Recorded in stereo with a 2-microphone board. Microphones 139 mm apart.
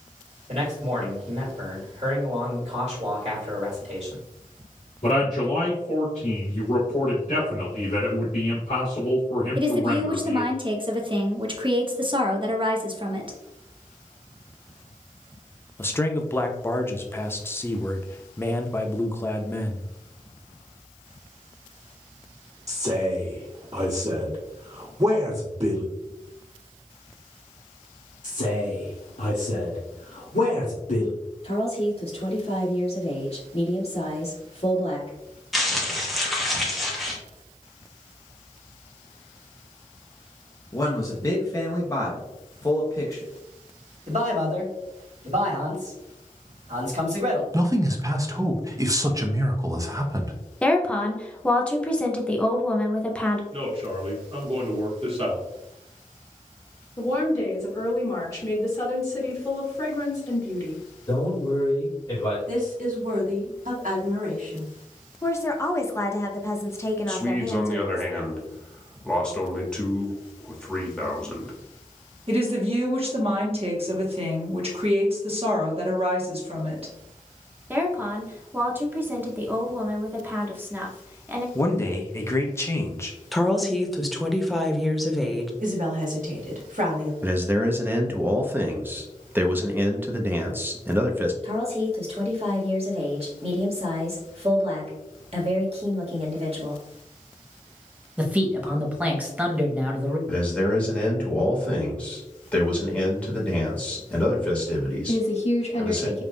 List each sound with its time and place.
0.5 s a man speaking: 55° right (ahead or behind), 1.8 m
5.0 s a man speaking: 55° left (ahead or behind), 1.7 m
9.6 s a woman speaking: 35° right (ahead or behind), 0.7 m
15.8 s a man speaking: 15° left (ahead or behind), 0.5 m
22.7 s a man speaking: 50° right (ahead or behind), 1.4 m
28.2 s a man speaking: 65° left (ahead or behind), 1.9 m
31.4 s a woman speaking: 45° left (ahead or behind), 2 m
35.5 s crumpling: centre (ahead or behind), 0.9 m
40.7 s a man speaking: 20° left (ahead or behind), 0.7 m
44.1 s a man speaking: 60° right (ahead or behind), 1.7 m
47.5 s a man speaking: 25° right (ahead or behind), 0.5 m
50.6 s a woman speaking: 10° left (ahead or behind), 0.6 m
53.5 s a man speaking: 45° right (ahead or behind), 1.3 m
57.0 s a woman speaking: 20° left (ahead or behind), 1.8 m
61.1 s a man speaking: 25° left (ahead or behind), 2.0 m
62.5 s a woman speaking: 65° right (ahead or behind), 1.5 m
65.2 s a woman speaking: 20° left (ahead or behind), 0.5 m
67.1 s a man speaking: 5° left (ahead or behind), 0.9 m
72.3 s a woman speaking: 45° right (ahead or behind), 1.2 m
77.7 s a woman speaking: 15° right (ahead or behind), 0.7 m
81.5 s a man speaking: 20° left (ahead or behind), 0.6 m
83.3 s a woman speaking: centre (ahead or behind), 0.6 m
85.6 s a woman speaking: 70° right (ahead or behind), 1.5 m
87.2 s a man speaking: 15° right (ahead or behind), 0.5 m
91.4 s a woman speaking: 45° right (ahead or behind), 1.5 m
98.2 s a man speaking: 10° right (ahead or behind), 0.9 m
100.3 s a man speaking: 10° left (ahead or behind), 1.5 m
105.1 s a woman speaking: 50° left (ahead or behind), 1.1 m